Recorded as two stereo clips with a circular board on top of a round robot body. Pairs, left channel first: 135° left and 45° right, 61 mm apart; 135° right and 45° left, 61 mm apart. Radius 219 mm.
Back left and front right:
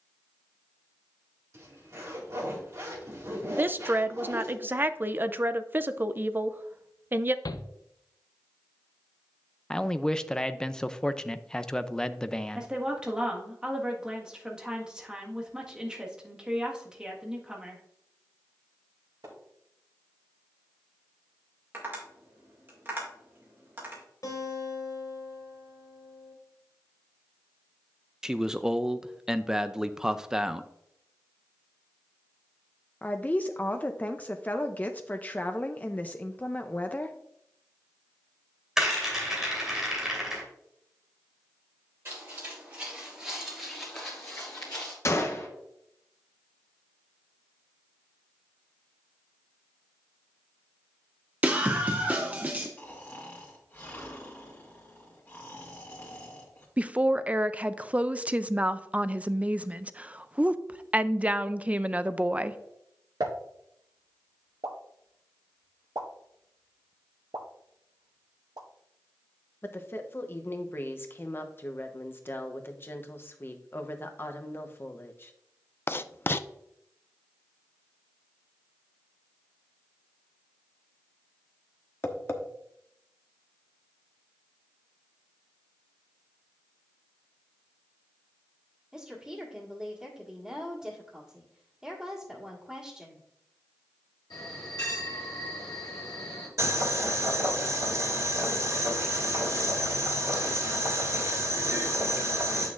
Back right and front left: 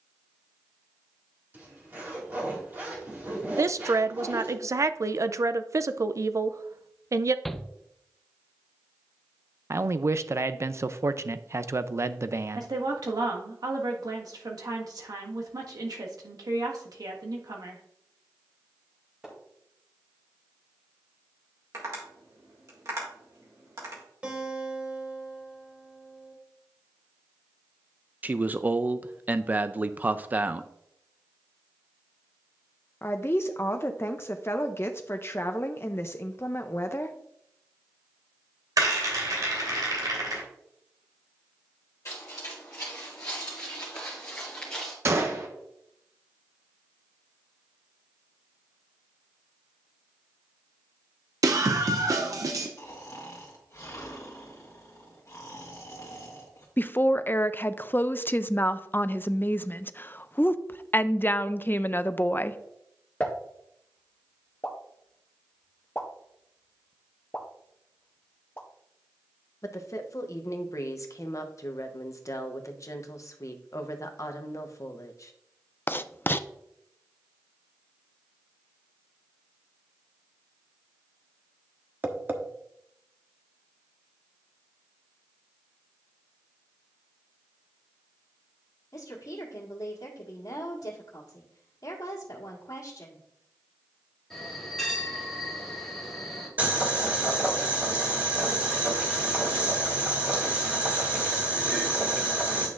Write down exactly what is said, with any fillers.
This dread was not exactly a dread of physical evil, and yet I only wished that I had been so fortunate as to have led the band. As they walked along, Oliver glanced from time to time with much interest and curiosity at the newcomer. She was old and badly puffed out. Are these all the thanks a fellow gets for traveling in this inclement weather? Before Eric had closed his mouth on his amazement, whoop, and down came another boy. But the fitful evening breeze came up through Redmond's Dell with a gentle sweep over the autumnal foliage. Mister Peterkin believed there could be no difficulty. There was but one question.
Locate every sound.
1.5 s a zipper: 10° right, 2.5 m
3.6 s a woman speaking: 10° left, 0.5 m
7.5 s a shout: 140° left, 0.6 m
9.7 s a man speaking: 60° left, 0.6 m
12.6 s a woman speaking: 30° left, 1.5 m
19.2 s a splash: 35° right, 2.5 m
21.7 s tapping: 10° left, 2 m
24.2 s a guitar: 110° left, 2.5 m
28.2 s a man speaking: 25° left, 0.6 m
33.0 s a woman speaking: 170° right, 0.7 m
38.8 s a rattle: 35° left, 3 m
42.0 s footsteps: 95° right, 2.0 m; by 45.0 s 145° left, 1.4 m
45.0 s a gunshot: 90° left, 0.9 m
51.4 s a scream: 15° left, 0.7 m
52.8 s snoring: 170° right, 1.9 m
56.8 s a woman speaking: 100° right, 0.6 m
63.2 s a pop: 65° right, 0.7 m
69.6 s a woman speaking: 170° right, 0.9 m
75.9 s writing: straight behind, 0.5 m
82.0 s tapping: 95° left, 1.2 m
88.9 s a woman speaking: 125° right, 1.6 m
94.3 s a bell: 140° left, 1.2 m
96.6 s boiling: 20° right, 3.5 m